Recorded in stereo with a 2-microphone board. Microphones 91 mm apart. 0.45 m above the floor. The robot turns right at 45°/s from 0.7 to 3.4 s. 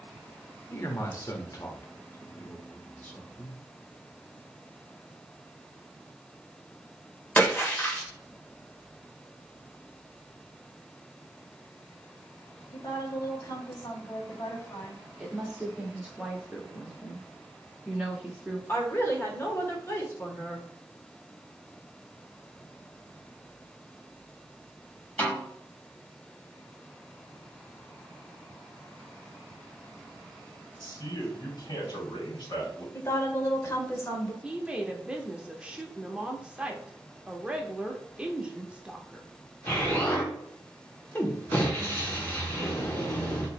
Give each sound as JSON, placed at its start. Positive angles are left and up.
{"t": 0.7, "sound": "a man speaking", "azimuth_deg": 45, "distance_m": 1.1}
{"t": 7.4, "sound": "a splash", "side_deg": 20, "distance_m": 1.4}
{"t": 12.7, "sound": "a woman speaking", "side_deg": 50, "distance_m": 1.9}
{"t": 15.2, "sound": "a woman speaking", "side_deg": -10, "distance_m": 1.0}
{"t": 18.7, "sound": "a woman speaking", "side_deg": 30, "distance_m": 1.3}
{"t": 25.2, "sound": "a snare drum", "side_deg": 20, "distance_m": 1.5}
{"t": 30.8, "sound": "a man speaking", "side_deg": 55, "distance_m": 2.0}
{"t": 32.9, "sound": "a woman speaking", "side_deg": 35, "distance_m": 1.2}
{"t": 34.4, "sound": "a woman speaking", "side_deg": -15, "distance_m": 0.7}
{"t": 39.7, "sound": "an explosion", "side_deg": 25, "distance_m": 1.2}